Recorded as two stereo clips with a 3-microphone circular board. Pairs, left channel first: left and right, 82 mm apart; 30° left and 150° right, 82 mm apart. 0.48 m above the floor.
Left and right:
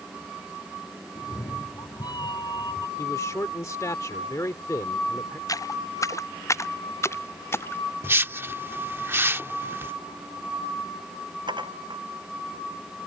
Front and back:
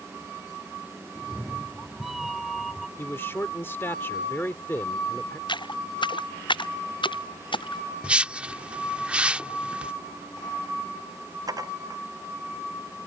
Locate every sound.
1.1 s a cat meowing: 125° left; by 2.9 s 120° left
3.0 s a man speaking: 75° left
5.5 s footsteps: 45° left; by 7.8 s 30° left
8.0 s a whoosh: 90° right
11.5 s dishes clattering: 110° right